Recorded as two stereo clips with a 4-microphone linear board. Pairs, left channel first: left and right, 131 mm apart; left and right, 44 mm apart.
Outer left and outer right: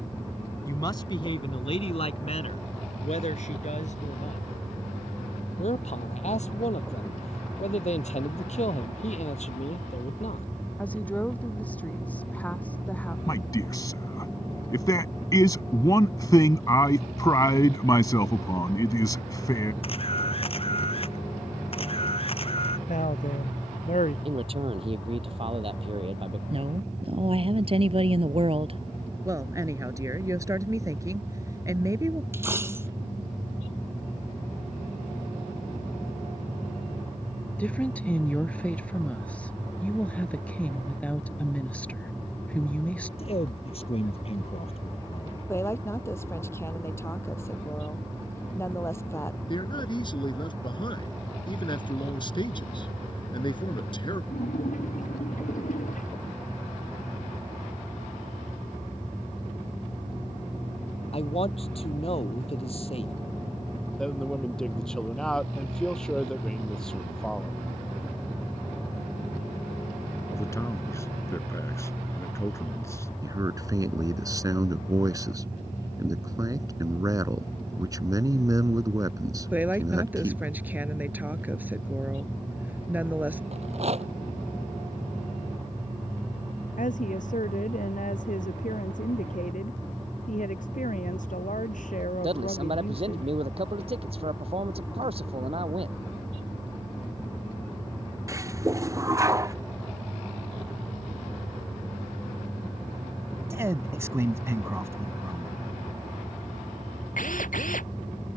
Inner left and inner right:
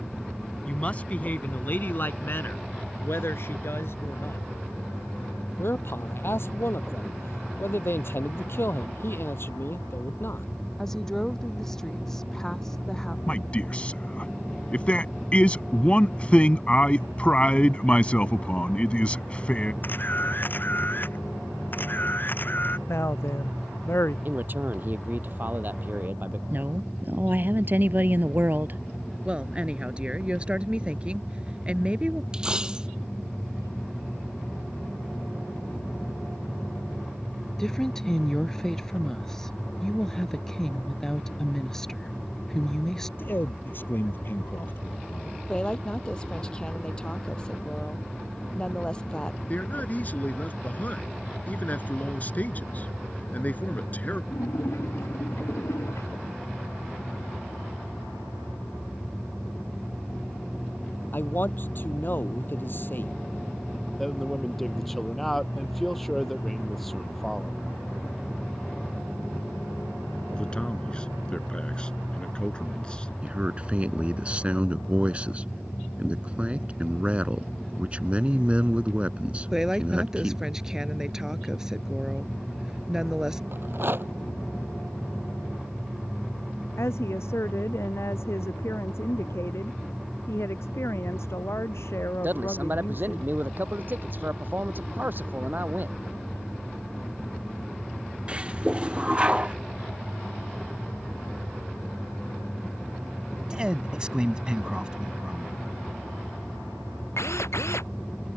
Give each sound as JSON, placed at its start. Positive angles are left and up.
{"t": 0.7, "sound": "a woman speaking", "side_deg": 25}
{"t": 5.6, "sound": "a man speaking", "side_deg": 60}
{"t": 10.8, "sound": "a woman speaking", "side_deg": 10}
{"t": 13.3, "sound": "a man speaking", "side_deg": 30}
{"t": 19.8, "sound": "a camera shutter", "side_deg": 45}
{"t": 22.9, "sound": "a man speaking", "side_deg": 70}
{"t": 24.2, "sound": "a man speaking", "side_deg": -45}
{"t": 26.5, "sound": "a woman speaking", "side_deg": -45}
{"t": 29.2, "sound": "a woman speaking", "side_deg": -25}
{"t": 32.3, "sound": "a dropped coin", "side_deg": -20}
{"t": 37.6, "sound": "a woman speaking", "side_deg": 10}
{"t": 43.2, "sound": "a man speaking", "side_deg": 50}
{"t": 45.5, "sound": "a woman speaking", "side_deg": 20}
{"t": 49.5, "sound": "a man speaking", "side_deg": 35}
{"t": 54.3, "sound": "a splash", "side_deg": 75}
{"t": 61.1, "sound": "a man speaking", "side_deg": 50}
{"t": 64.0, "sound": "a man speaking", "side_deg": 5}
{"t": 70.3, "sound": "a man speaking", "side_deg": 20}
{"t": 73.2, "sound": "a man speaking", "side_deg": -25}
{"t": 79.5, "sound": "a woman speaking", "side_deg": -15}
{"t": 83.5, "sound": "a rattle", "side_deg": -55}
{"t": 86.8, "sound": "a woman speaking", "side_deg": 75}
{"t": 92.2, "sound": "a man speaking", "side_deg": -45}
{"t": 98.3, "sound": "a toilet flushing", "side_deg": -25}
{"t": 103.5, "sound": "a man speaking", "side_deg": -20}
{"t": 107.2, "sound": "a drill", "side_deg": 85}